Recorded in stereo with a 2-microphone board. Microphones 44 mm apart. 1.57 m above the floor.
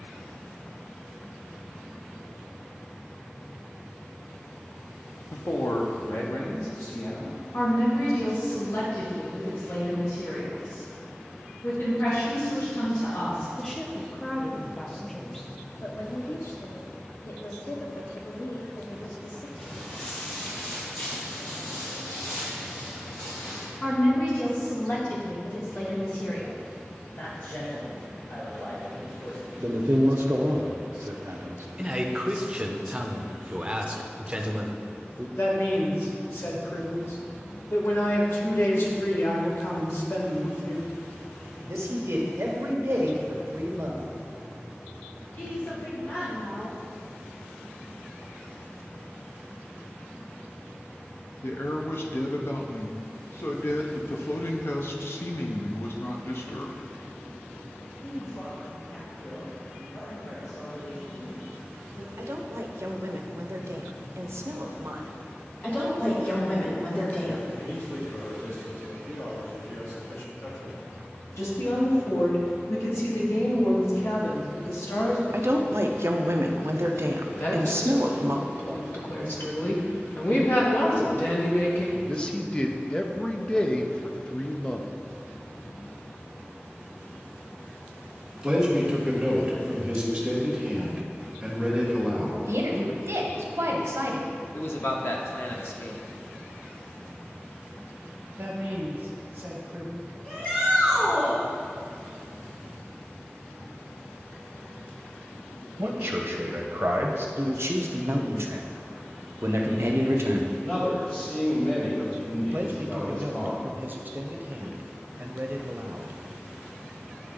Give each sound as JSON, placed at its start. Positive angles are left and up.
{"t": 5.3, "sound": "a man speaking", "side_deg": 75, "distance_m": 0.5}
{"t": 7.5, "sound": "a woman speaking", "side_deg": 70, "distance_m": 1.9}
{"t": 13.6, "sound": "a woman speaking", "side_deg": 10, "distance_m": 0.9}
{"t": 15.8, "sound": "a woman speaking", "side_deg": 75, "distance_m": 0.9}
{"t": 19.6, "sound": "footsteps", "side_deg": 25, "distance_m": 1.7}
{"t": 23.8, "sound": "a woman speaking", "side_deg": 45, "distance_m": 1.4}
{"t": 27.2, "sound": "a man speaking", "side_deg": 80, "distance_m": 2.0}
{"t": 29.6, "sound": "a man speaking", "side_deg": -60, "distance_m": 0.7}
{"t": 31.8, "sound": "a man speaking", "side_deg": -20, "distance_m": 0.6}
{"t": 35.4, "sound": "a man speaking", "side_deg": 60, "distance_m": 1.1}
{"t": 41.6, "sound": "a man speaking", "side_deg": -80, "distance_m": 1.1}
{"t": 45.4, "sound": "a woman speaking", "side_deg": 50, "distance_m": 1.7}
{"t": 51.4, "sound": "a man speaking", "side_deg": 60, "distance_m": 0.7}
{"t": 58.0, "sound": "a woman speaking", "side_deg": 60, "distance_m": 1.2}
{"t": 62.2, "sound": "a woman speaking", "side_deg": -80, "distance_m": 0.7}
{"t": 65.6, "sound": "a woman speaking", "side_deg": 40, "distance_m": 2.0}
{"t": 67.5, "sound": "a man speaking", "side_deg": 70, "distance_m": 1.8}
{"t": 71.4, "sound": "a woman speaking", "side_deg": 80, "distance_m": 1.3}
{"t": 75.3, "sound": "a woman speaking", "side_deg": -75, "distance_m": 0.6}
{"t": 77.4, "sound": "a woman speaking", "side_deg": 55, "distance_m": 1.3}
{"t": 82.0, "sound": "a man speaking", "side_deg": 25, "distance_m": 0.5}
{"t": 88.4, "sound": "a man speaking", "side_deg": -20, "distance_m": 1.4}
{"t": 92.5, "sound": "a woman speaking", "side_deg": -75, "distance_m": 0.9}
{"t": 94.5, "sound": "a man speaking", "side_deg": 60, "distance_m": 0.8}
{"t": 98.4, "sound": "a man speaking", "side_deg": -55, "distance_m": 0.7}
{"t": 100.2, "sound": "a shout", "side_deg": 35, "distance_m": 2.0}
{"t": 105.8, "sound": "a man speaking", "side_deg": -60, "distance_m": 0.8}
{"t": 107.4, "sound": "a man speaking", "side_deg": -70, "distance_m": 0.7}
{"t": 110.6, "sound": "a man speaking", "side_deg": 35, "distance_m": 2.0}
{"t": 112.5, "sound": "a man speaking", "side_deg": -45, "distance_m": 0.6}